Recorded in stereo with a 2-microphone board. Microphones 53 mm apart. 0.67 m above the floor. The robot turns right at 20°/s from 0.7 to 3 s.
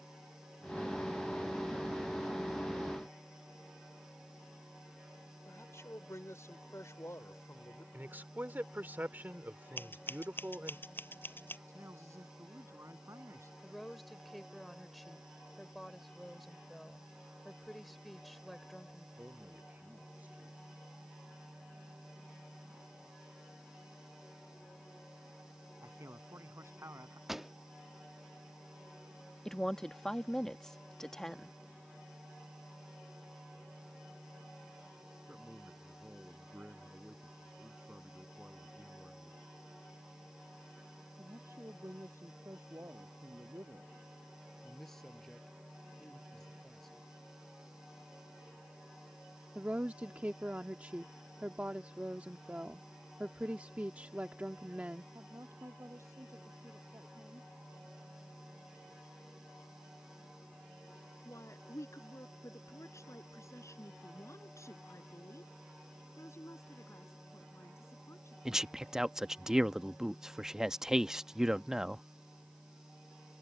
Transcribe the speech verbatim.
Perhaps she will bring us some fresh water from the river. An exquisite perception of things beautiful and smells as if the woods were on fire. The rose did caper on her cheek, her bodice rose and fell, her pretty speech like drunken. Only if she wants to. I feel a forty horsepower. It wanted five minutes to ten. That moment in the hall of Gran had awakened me. It was time to go quietly in where I was. Perhaps she will bring us some fresh water from the river. On this subject, Ruth is the classic. The rose did caper on her cheek, her bodice rose and fell, her pretty speech like drunken men. I've lost my brother's seat at the feet of Captain. Why, we could work with a torchlight procession if we wanted to, I believe. Rosie must have a glass of port wine to support you. And she picked out such dear little boots, for she has taste you don't know.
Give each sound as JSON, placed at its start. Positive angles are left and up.
{"t": 5.5, "sound": "a man speaking", "side_deg": 70}
{"t": 7.9, "sound": "a man speaking", "side_deg": -40}
{"t": 9.8, "sound": "scissors", "side_deg": 45}
{"t": 11.7, "sound": "a man speaking", "side_deg": -75}
{"t": 13.6, "sound": "a woman speaking", "side_deg": 0}
{"t": 19.2, "sound": "a man speaking", "side_deg": -35}
{"t": 25.8, "sound": "a man speaking", "side_deg": -70}
{"t": 27.3, "sound": "a pop", "side_deg": -5}
{"t": 29.4, "sound": "a woman speaking", "side_deg": 10}
{"t": 35.3, "sound": "a man speaking", "side_deg": -25}
{"t": 41.2, "sound": "a man speaking", "side_deg": -60}
{"t": 44.6, "sound": "a man speaking", "side_deg": 5}
{"t": 49.5, "sound": "a woman speaking", "side_deg": -30}
{"t": 55.1, "sound": "a woman speaking", "side_deg": -70}
{"t": 61.2, "sound": "a woman speaking", "side_deg": 80}
{"t": 66.2, "sound": "a woman speaking", "side_deg": 70}
{"t": 68.5, "sound": "a man speaking", "side_deg": -10}